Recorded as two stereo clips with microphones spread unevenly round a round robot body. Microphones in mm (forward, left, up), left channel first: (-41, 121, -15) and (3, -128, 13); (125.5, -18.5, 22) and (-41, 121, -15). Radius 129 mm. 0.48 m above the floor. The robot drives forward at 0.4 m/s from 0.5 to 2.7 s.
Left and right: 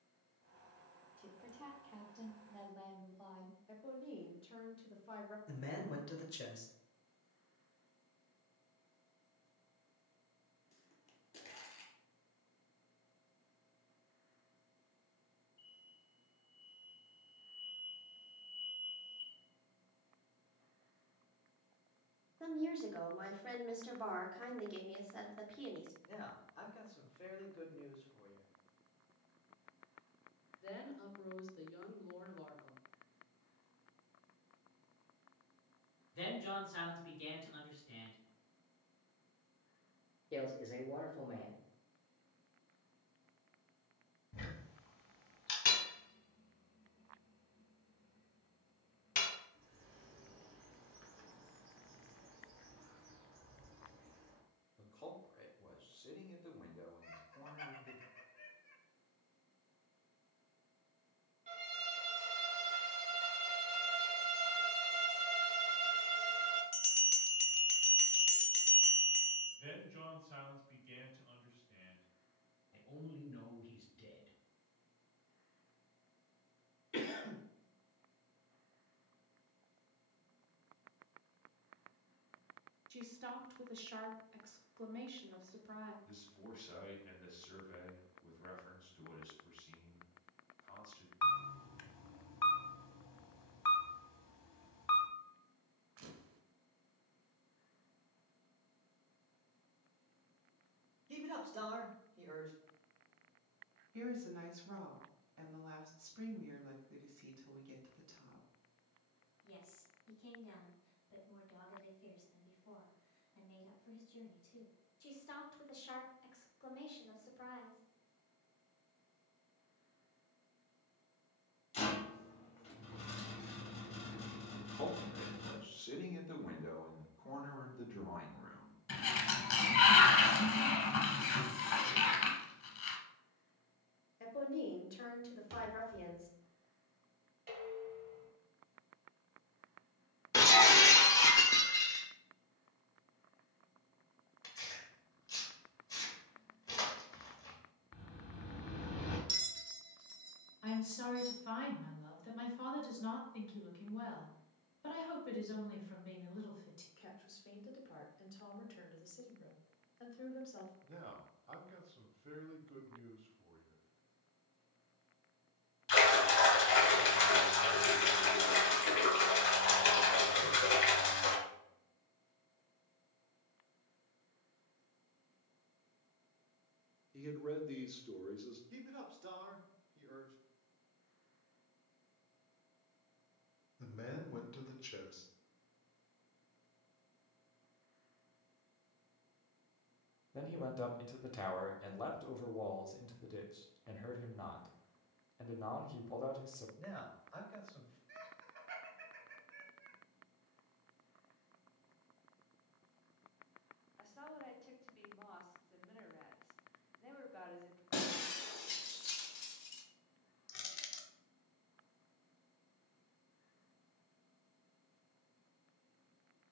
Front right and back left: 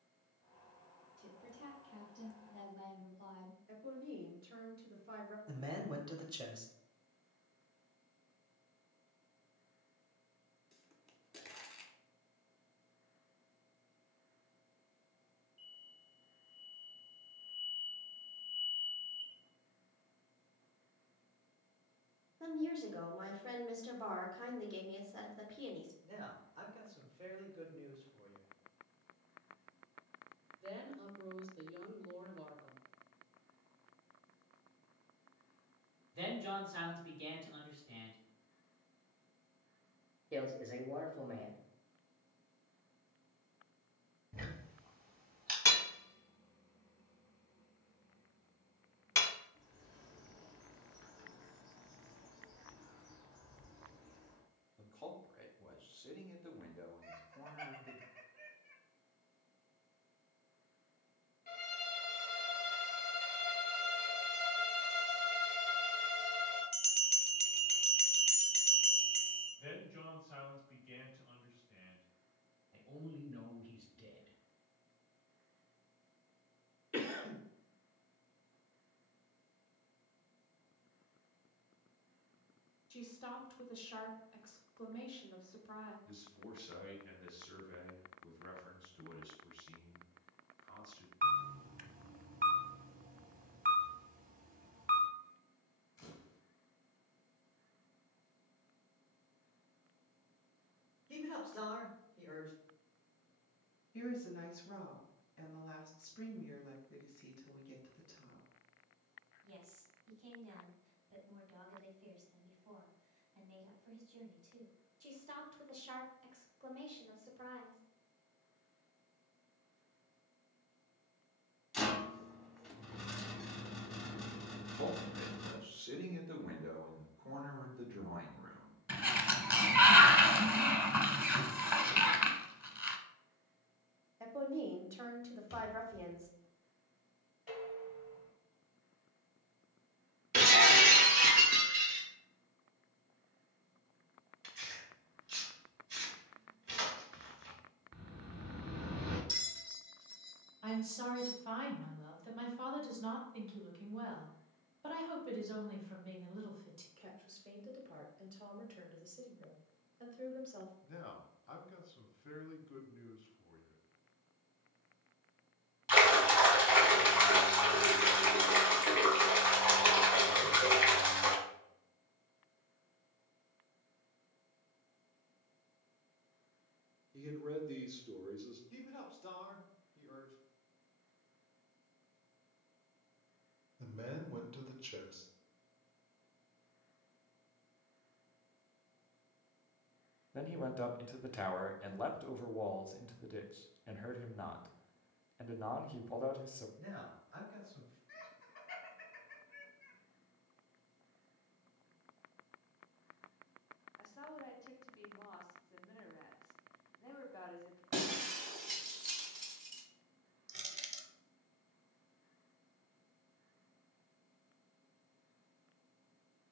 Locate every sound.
1.2 s a woman speaking: 170° right, 0.9 m; by 3.6 s 175° right, 1.4 m
3.7 s a woman speaking: 160° left, 1.2 m
5.5 s a man speaking: 90° left, 1.1 m
10.7 s a pop: 60° left, 1.1 m
15.6 s an explosion: 75° left, 2 m
22.4 s a woman speaking: 175° right, 1.2 m
26.0 s a man speaking: 130° left, 1.4 m
30.6 s a woman speaking: 95° left, 1.1 m
36.1 s a man speaking: 125° left, 2.5 m
40.3 s a man speaking: 90° left, 0.8 m
44.3 s ticking: 95° left, 1.8 m
45.6 s hammering: 40° left, 0.6 m
49.5 s a bird: 120° right, 1.3 m
54.8 s a man speaking: 65° left, 0.8 m
57.0 s laughter: 100° left, 1.8 m
61.5 s a violin: 45° right, 1.4 m
66.7 s a bell: 85° left, 0.8 m
69.6 s a man speaking: 135° right, 2.5 m
72.7 s a man speaking: 125° left, 2.5 m
76.9 s a cough: 65° left, 1.2 m
82.9 s a woman speaking: 110° right, 0.9 m
86.0 s a man speaking: 150° left, 2 m
91.2 s a camera shutter: 85° left, 0.6 m
96.0 s a camera shutter: 120° right, 0.6 m
101.1 s a man speaking: 145° right, 1.7 m
103.9 s a woman speaking: 100° right, 2 m
109.4 s a woman speaking: 90° left, 2 m
115.0 s a woman speaking: 115° left, 1.7 m
121.7 s a rattle: 60° left, 0.9 m
124.5 s a man speaking: 145° left, 1.3 m
128.9 s a sliding door: 55° left, 0.8 m
134.2 s a woman speaking: 80° left, 1.1 m
135.5 s a cupboard door: 85° right, 0.7 m
137.5 s dishes clattering: 135° right, 2 m
140.3 s breaking glass: 170° left, 0.7 m
144.4 s tearing paper: 175° left, 1.2 m
147.9 s a whoosh: 160° left, 1.5 m
149.3 s a bell: 155° right, 0.8 m
150.6 s a woman speaking: 100° left, 1.9 m
157.0 s a woman speaking: 105° left, 1.4 m
160.8 s a man speaking: 35° right, 0.7 m
165.9 s a splash: 65° left, 0.9 m
177.1 s a man speaking: 175° left, 0.7 m
178.7 s a man speaking: 105° right, 1.0 m
183.8 s a man speaking: 100° left, 1.1 m
190.3 s a man speaking: 55° left, 0.7 m
196.8 s a man speaking: 175° right, 1.7 m
198.1 s laughter: 70° right, 1.0 m
204.0 s a woman speaking: 30° left, 0.8 m
207.9 s breaking glass: 85° left, 1.9 m
210.5 s crushing: 90° left, 0.7 m